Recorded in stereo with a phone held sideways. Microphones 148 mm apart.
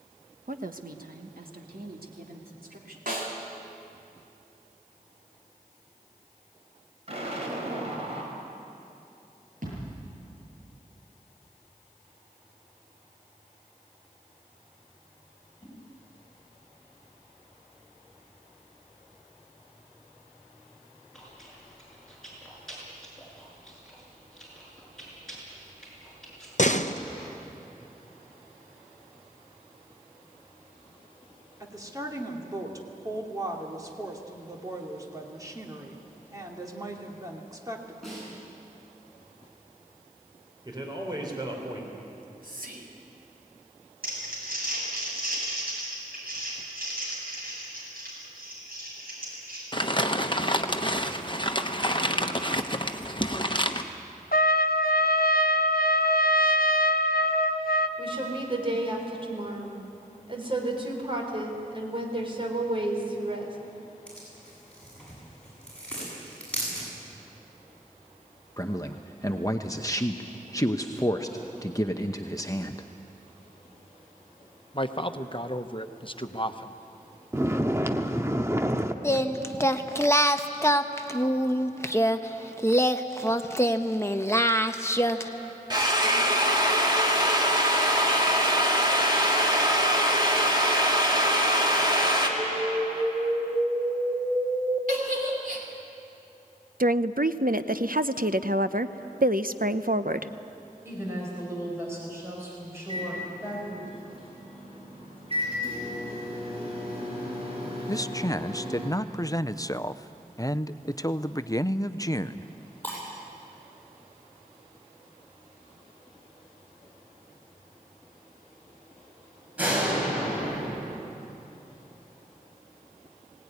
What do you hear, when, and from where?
0.5 s a woman speaking: 65° right (ahead or behind), 1.1 m; by 3.0 s 80° right, 3.5 m
3.1 s a snare drum: 75° right (ahead or behind), 3.5 m
7.1 s an explosion: 45° right (ahead or behind), 4.5 m
9.6 s a thud: 65° right (ahead or behind), 9 m
15.6 s a whoosh: 25° left (ahead or behind), 5.5 m
21.1 s chewing: 5° left (ahead or behind), 7 m
26.6 s a door slam: 55° left (ahead or behind), 0.8 m
31.6 s a woman speaking: 25° right (ahead or behind), 2.5 m
38.0 s a snare drum: 5° left (ahead or behind), 9.5 m
40.6 s a man speaking: 30° right (ahead or behind), 4 m
42.1 s whispering: 80° right, 4 m
44.0 s crumpling: 90° right, 8.5 m
49.7 s crumpling: 30° left (ahead or behind), 0.9 m
54.3 s a trumpet: 75° left (ahead or behind), 0.9 m
58.0 s a woman speaking: 35° right (ahead or behind), 4 m
64.1 s tearing paper: 10° left (ahead or behind), 9 m
68.6 s a man speaking: 25° left (ahead or behind), 0.7 m
74.7 s a man speaking: 35° left (ahead or behind), 0.9 m
77.3 s snoring: 20° right (ahead or behind), 0.8 m
79.0 s singing: 15° left (ahead or behind), 0.7 m
85.7 s a drill: 30° right (ahead or behind), 2 m
92.4 s an alarm: 10° right (ahead or behind), 1.2 m
94.9 s a giggle: 70° right (ahead or behind), 3 m
96.8 s a woman speaking: 75° right (ahead or behind), 0.7 m
100.8 s a woman speaking: 15° right (ahead or behind), 4.5 m
102.9 s a microwave: 40° right (ahead or behind), 8 m
107.9 s a man speaking: 25° left (ahead or behind), 0.5 m
112.8 s breaking glass: 15° left (ahead or behind), 8.5 m
119.6 s a door slam: 10° right (ahead or behind), 5.5 m